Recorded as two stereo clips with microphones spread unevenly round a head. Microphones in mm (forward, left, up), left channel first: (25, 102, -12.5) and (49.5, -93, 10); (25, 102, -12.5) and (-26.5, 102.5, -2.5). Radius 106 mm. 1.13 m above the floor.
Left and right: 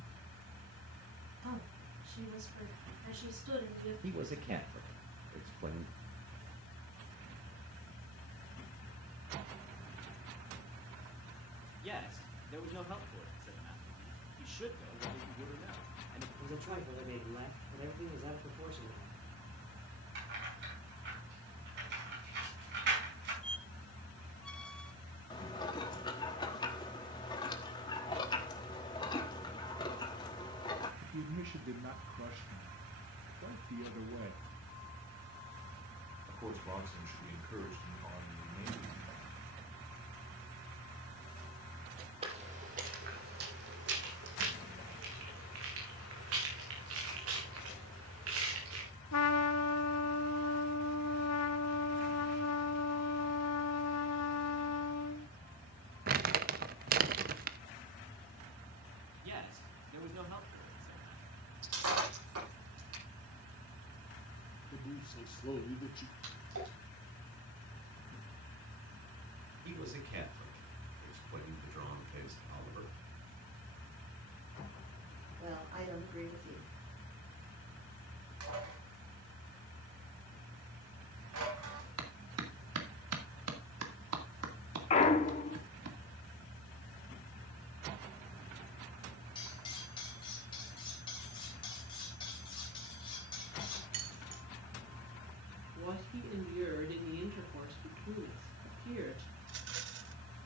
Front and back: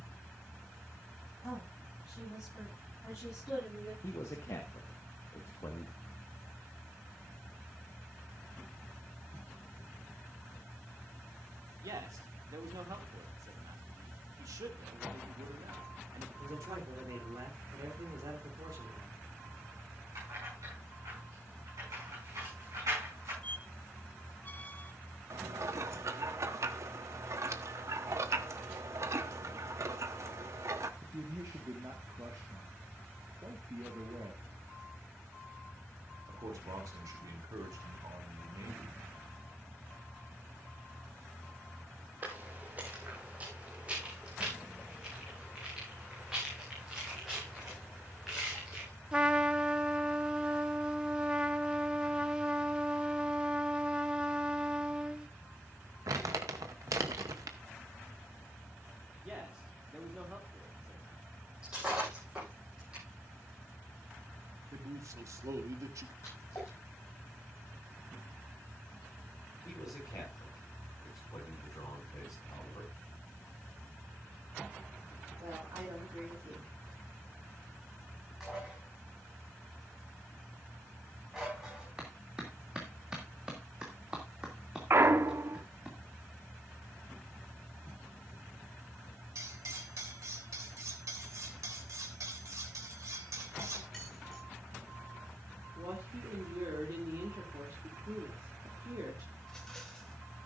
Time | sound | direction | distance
1.4 | a woman speaking | 70° right | 8 m
4.0 | a man speaking | 30° right | 1.3 m
11.8 | a man speaking | 175° right | 2 m
16.4 | a man speaking | 150° right | 3 m
20.1 | keys jangling | 125° right | 6 m
23.4 | a squeak | straight ahead | 1.0 m
25.3 | dishes clattering | 170° left | 1.1 m
31.0 | a man speaking | 120° right | 1.3 m
36.3 | a man speaking | 165° right | 3 m
42.2 | footsteps | 135° right | 1.9 m
49.1 | a trumpet | 110° left | 1.1 m
56.1 | crumpling | 135° right | 0.6 m
59.2 | a man speaking | 95° right | 2 m
61.6 | breaking glass | 100° right | 9 m
64.7 | a man speaking | 165° left | 2 m
66.2 | a splash | 75° right | 6.5 m
69.6 | a man speaking | 55° right | 7 m
75.4 | a woman speaking | 145° right | 6.5 m
78.4 | dishes clattering | 95° right | 5 m
82.0 | a clap | 95° right | 2 m
84.9 | a clunk | 160° left | 1.1 m
89.3 | cutlery clinking | 165° left | 3 m
93.9 | keys jangling | 90° right | 1.8 m
95.8 | a woman speaking | 135° right | 2.5 m
99.4 | a rattle | 75° right | 0.9 m